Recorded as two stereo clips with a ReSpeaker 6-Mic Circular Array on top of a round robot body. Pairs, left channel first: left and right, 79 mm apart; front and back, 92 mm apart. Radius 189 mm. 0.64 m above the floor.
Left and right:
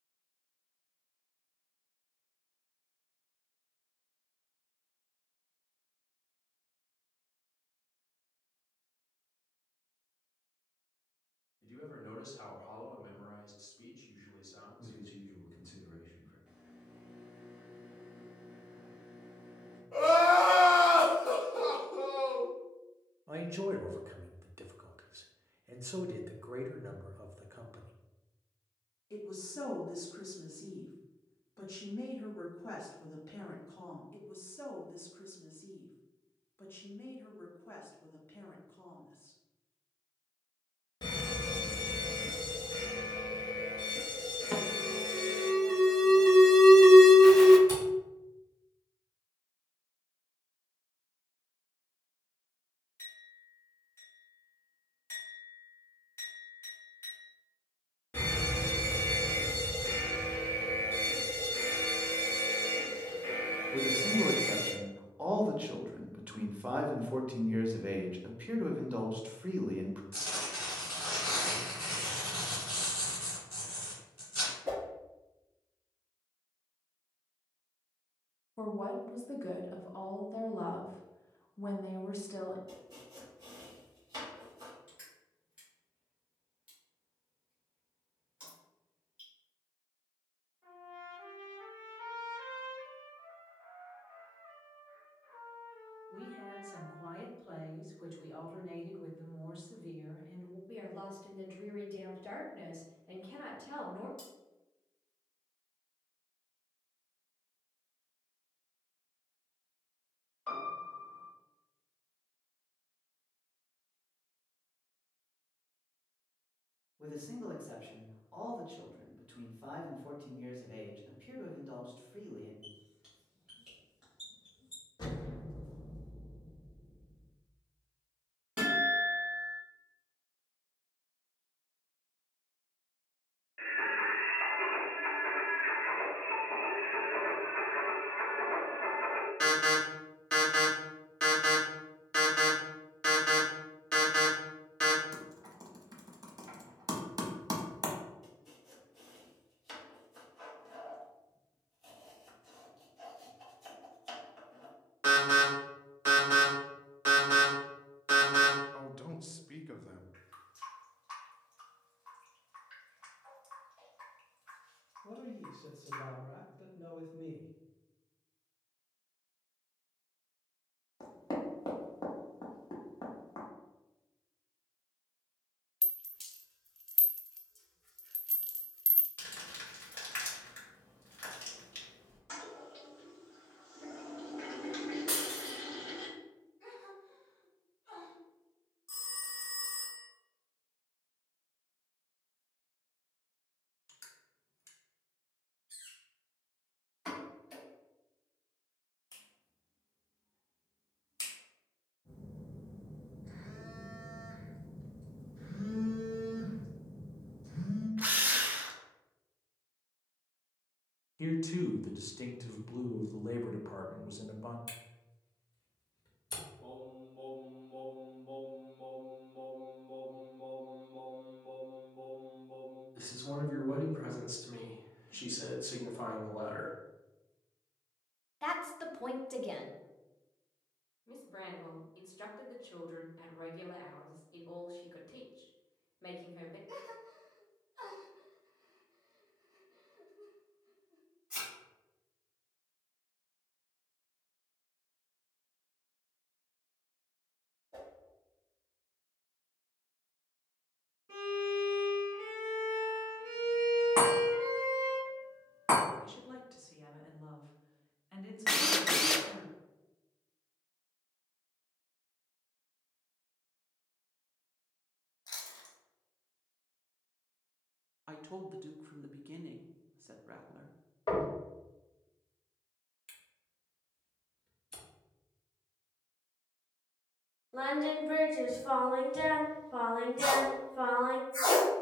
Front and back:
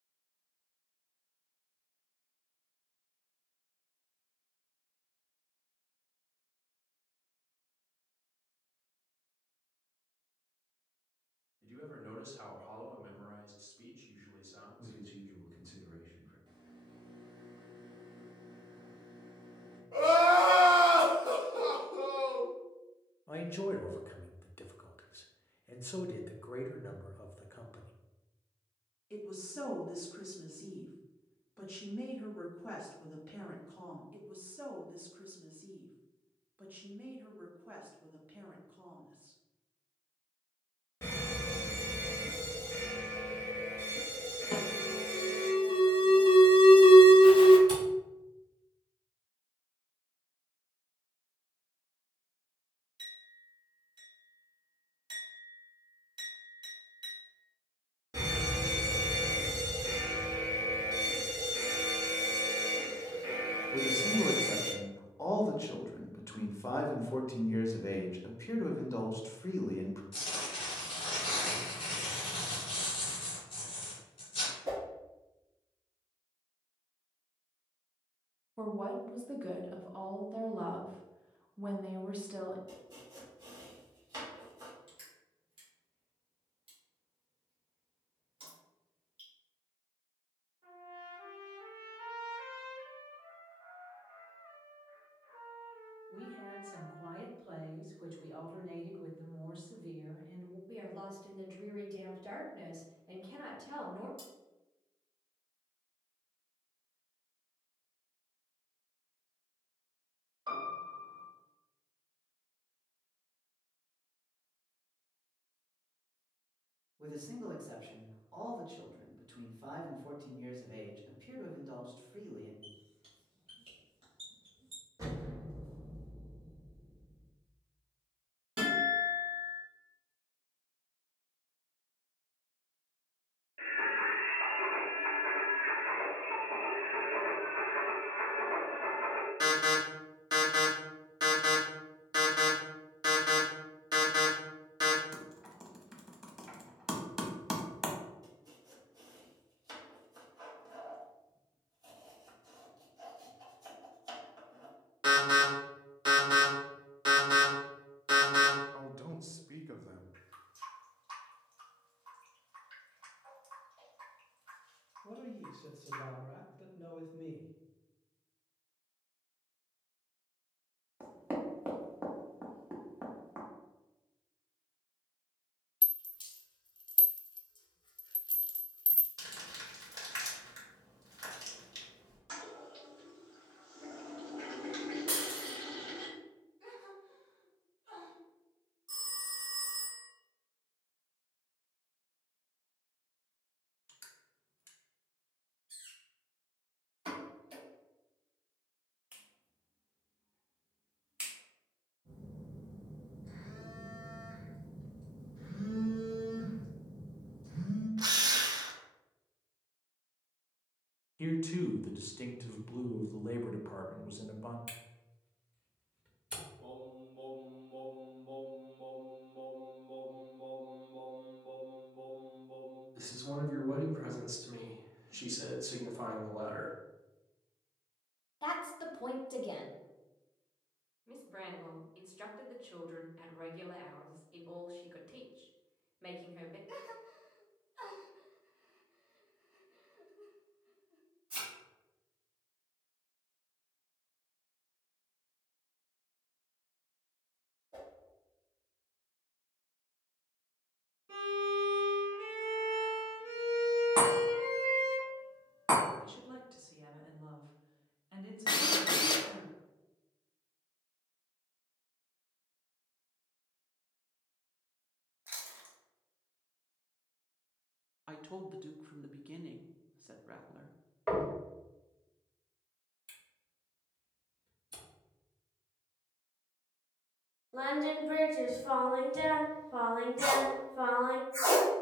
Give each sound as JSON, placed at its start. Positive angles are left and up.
{"t": 11.6, "sound": "a man speaking", "azimuth_deg": 120, "distance_m": 1.3}
{"t": 14.8, "sound": "a man speaking", "azimuth_deg": 145, "distance_m": 1.6}
{"t": 16.5, "sound": "a microwave", "azimuth_deg": -165, "distance_m": 0.9}
{"t": 19.9, "sound": "crying", "azimuth_deg": 180, "distance_m": 1.8}
{"t": 23.3, "sound": "a man speaking", "azimuth_deg": -50, "distance_m": 0.6}
{"t": 29.1, "sound": "a woman speaking", "azimuth_deg": 80, "distance_m": 1.2}
{"t": 34.1, "sound": "a woman speaking", "azimuth_deg": 125, "distance_m": 1.0}
{"t": 41.0, "sound": "an alarm", "azimuth_deg": 65, "distance_m": 0.7}
{"t": 44.5, "sound": "an alarm", "azimuth_deg": 5, "distance_m": 0.6}
{"t": 47.7, "sound": "a camera shutter", "azimuth_deg": 150, "distance_m": 1.2}
{"t": 53.0, "sound": "a clink", "azimuth_deg": 150, "distance_m": 1.2}
{"t": 58.1, "sound": "an alarm", "azimuth_deg": 145, "distance_m": 1.3}
{"t": 63.7, "sound": "a man speaking", "azimuth_deg": -30, "distance_m": 0.7}
{"t": 70.1, "sound": "tearing paper", "azimuth_deg": -30, "distance_m": 0.7}
{"t": 74.7, "sound": "a whoosh", "azimuth_deg": -140, "distance_m": 1.7}
{"t": 78.6, "sound": "a woman speaking", "azimuth_deg": 115, "distance_m": 0.8}
{"t": 82.7, "sound": "chopping", "azimuth_deg": -135, "distance_m": 1.2}
{"t": 84.9, "sound": "crushing", "azimuth_deg": -165, "distance_m": 1.5}
{"t": 90.6, "sound": "a trumpet", "azimuth_deg": -165, "distance_m": 2.0}
{"t": 96.1, "sound": "a woman speaking", "azimuth_deg": -175, "distance_m": 1.7}
{"t": 100.7, "sound": "a woman speaking", "azimuth_deg": -145, "distance_m": 1.8}
{"t": 104.2, "sound": "cutlery clinking", "azimuth_deg": 170, "distance_m": 1.1}
{"t": 110.5, "sound": "a piano", "azimuth_deg": 165, "distance_m": 1.6}
{"t": 117.0, "sound": "a man speaking", "azimuth_deg": -160, "distance_m": 1.5}
{"t": 122.6, "sound": "a squeak", "azimuth_deg": -175, "distance_m": 0.9}
{"t": 125.0, "sound": "an explosion", "azimuth_deg": 130, "distance_m": 0.6}
{"t": 128.6, "sound": "a guitar", "azimuth_deg": -165, "distance_m": 1.5}
{"t": 133.6, "sound": "singing", "azimuth_deg": 175, "distance_m": 1.5}
{"t": 139.4, "sound": "an alarm", "azimuth_deg": 165, "distance_m": 1.3}
{"t": 145.1, "sound": "typing on a keyboard", "azimuth_deg": -95, "distance_m": 0.8}
{"t": 148.2, "sound": "chopping", "azimuth_deg": -175, "distance_m": 1.4}
{"t": 155.0, "sound": "an alarm", "azimuth_deg": -150, "distance_m": 1.1}
{"t": 158.7, "sound": "a man speaking", "azimuth_deg": 175, "distance_m": 0.6}
{"t": 160.1, "sound": "a running tap", "azimuth_deg": -165, "distance_m": 1.2}
{"t": 165.0, "sound": "a man speaking", "azimuth_deg": 80, "distance_m": 1.0}
{"t": 171.0, "sound": "knocking", "azimuth_deg": 110, "distance_m": 0.9}
{"t": 175.8, "sound": "a rattle", "azimuth_deg": 5, "distance_m": 0.6}
{"t": 179.2, "sound": "crumpling", "azimuth_deg": 150, "distance_m": 1.6}
{"t": 182.3, "sound": "a toilet flushing", "azimuth_deg": 155, "distance_m": 1.2}
{"t": 185.1, "sound": "breaking glass", "azimuth_deg": 170, "distance_m": 1.8}
{"t": 186.6, "sound": "a gasp", "azimuth_deg": 165, "distance_m": 1.7}
{"t": 188.9, "sound": "a phone ringing", "azimuth_deg": 140, "distance_m": 1.0}
{"t": 193.9, "sound": "crushing", "azimuth_deg": 55, "distance_m": 1.2}
{"t": 195.7, "sound": "a bird", "azimuth_deg": -170, "distance_m": 1.9}
{"t": 197.1, "sound": "a pop", "azimuth_deg": 180, "distance_m": 1.0}
{"t": 199.1, "sound": "a clap", "azimuth_deg": 105, "distance_m": 1.2}
{"t": 202.1, "sound": "a phone buzzing", "azimuth_deg": 170, "distance_m": 1.7}
{"t": 208.0, "sound": "a drill", "azimuth_deg": -150, "distance_m": 0.5}
{"t": 211.2, "sound": "a man speaking", "azimuth_deg": 55, "distance_m": 0.7}
{"t": 214.7, "sound": "a camera shutter", "azimuth_deg": 105, "distance_m": 1.2}
{"t": 216.6, "sound": "singing", "azimuth_deg": 165, "distance_m": 1.2}
{"t": 222.9, "sound": "a man speaking", "azimuth_deg": 140, "distance_m": 1.2}
{"t": 228.4, "sound": "a woman speaking", "azimuth_deg": 10, "distance_m": 0.8}
{"t": 231.1, "sound": "a woman speaking", "azimuth_deg": 100, "distance_m": 1.4}
{"t": 236.7, "sound": "a gasp", "azimuth_deg": -110, "distance_m": 1.0}
{"t": 241.3, "sound": "a thud", "azimuth_deg": -170, "distance_m": 1.6}
{"t": 247.7, "sound": "a whoosh", "azimuth_deg": -135, "distance_m": 1.1}
{"t": 251.1, "sound": "a violin", "azimuth_deg": -140, "distance_m": 1.8}
{"t": 254.0, "sound": "a chime", "azimuth_deg": -145, "distance_m": 1.9}
{"t": 256.0, "sound": "a woman speaking", "azimuth_deg": -175, "distance_m": 1.1}
{"t": 258.5, "sound": "a drill", "azimuth_deg": 5, "distance_m": 0.5}
{"t": 265.3, "sound": "chewing", "azimuth_deg": 115, "distance_m": 0.8}
{"t": 268.1, "sound": "a woman speaking", "azimuth_deg": -120, "distance_m": 0.5}
{"t": 271.1, "sound": "knocking", "azimuth_deg": 95, "distance_m": 1.2}
{"t": 273.1, "sound": "a camera shutter", "azimuth_deg": 170, "distance_m": 1.2}
{"t": 277.5, "sound": "singing", "azimuth_deg": -170, "distance_m": 1.4}
{"t": 280.2, "sound": "tape being pulled", "azimuth_deg": 120, "distance_m": 0.9}